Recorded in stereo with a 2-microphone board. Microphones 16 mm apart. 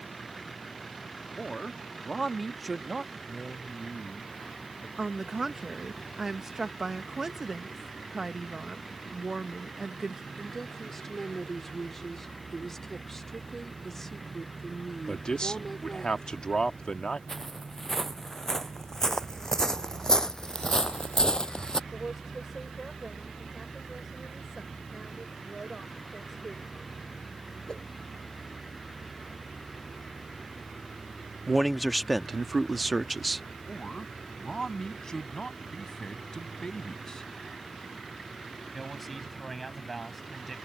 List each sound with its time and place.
1.4 s a man speaking: 30° left (ahead or behind); by 3.1 s 20° right (ahead or behind)
3.3 s a man speaking: 85° left
5.0 s a woman speaking: 30° right (ahead or behind)
10.4 s a woman speaking: 30° left (ahead or behind)
15.1 s a man speaking: 70° left (ahead or behind)
17.3 s footsteps: 25° left (ahead or behind); by 21.8 s 45° left (ahead or behind)
21.9 s a woman speaking: 15° right (ahead or behind)
27.7 s a whoosh: 55° left (ahead or behind)
31.5 s a man speaking: 5° right (ahead or behind)
33.7 s a man speaking: 40° left (ahead or behind)
38.7 s a man speaking: 10° left (ahead or behind)